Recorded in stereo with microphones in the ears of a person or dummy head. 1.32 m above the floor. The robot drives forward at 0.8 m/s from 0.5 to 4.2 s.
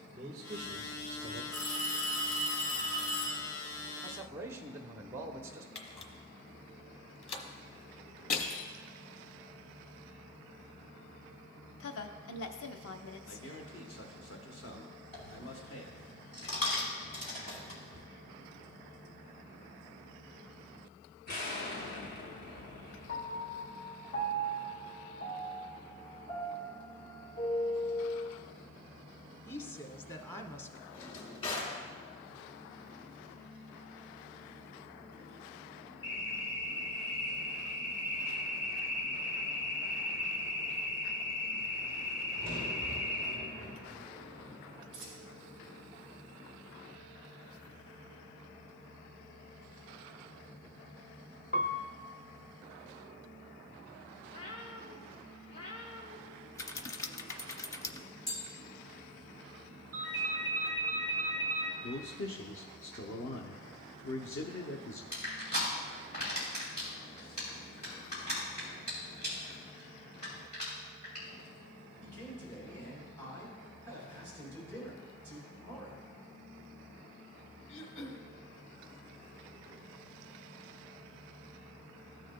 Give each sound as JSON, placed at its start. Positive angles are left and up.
{"t": 0.1, "sound": "a man speaking", "side_deg": -30, "distance_m": 1.1}
{"t": 1.5, "sound": "a phone ringing", "side_deg": 80, "distance_m": 3.5}
{"t": 4.0, "sound": "a man speaking", "side_deg": -15, "distance_m": 0.7}
{"t": 5.8, "sound": "a camera shutter", "side_deg": 35, "distance_m": 1.4}
{"t": 8.3, "sound": "crushing", "side_deg": 50, "distance_m": 2.0}
{"t": 11.8, "sound": "a woman speaking", "side_deg": 80, "distance_m": 0.8}
{"t": 13.3, "sound": "a man speaking", "side_deg": 65, "distance_m": 1.1}
{"t": 15.1, "sound": "a dropped coin", "side_deg": 40, "distance_m": 1.9}
{"t": 21.3, "sound": "an explosion", "side_deg": 45, "distance_m": 1.0}
{"t": 23.1, "sound": "a piano", "side_deg": 40, "distance_m": 1.4}
{"t": 29.5, "sound": "a woman speaking", "side_deg": 10, "distance_m": 0.8}
{"t": 30.9, "sound": "a drawer", "side_deg": 35, "distance_m": 2.5}
{"t": 36.0, "sound": "an alarm", "side_deg": 80, "distance_m": 3.0}
{"t": 42.4, "sound": "a crack", "side_deg": -15, "distance_m": 3.0}
{"t": 44.9, "sound": "a dropped coin", "side_deg": 0, "distance_m": 3.5}
{"t": 51.5, "sound": "a piano", "side_deg": 20, "distance_m": 0.5}
{"t": 54.3, "sound": "a cat meowing", "side_deg": 25, "distance_m": 0.9}
{"t": 56.5, "sound": "typing on a keyboard", "side_deg": 15, "distance_m": 0.6}
{"t": 58.3, "sound": "tapping", "side_deg": 35, "distance_m": 1.3}
{"t": 59.9, "sound": "a ringtone", "side_deg": -15, "distance_m": 3.5}
{"t": 61.8, "sound": "a man speaking", "side_deg": 65, "distance_m": 0.7}
{"t": 65.1, "sound": "crushing", "side_deg": 40, "distance_m": 3.0}
{"t": 72.0, "sound": "a man speaking", "side_deg": 20, "distance_m": 1.9}
{"t": 77.7, "sound": "throat clearing", "side_deg": 40, "distance_m": 2.0}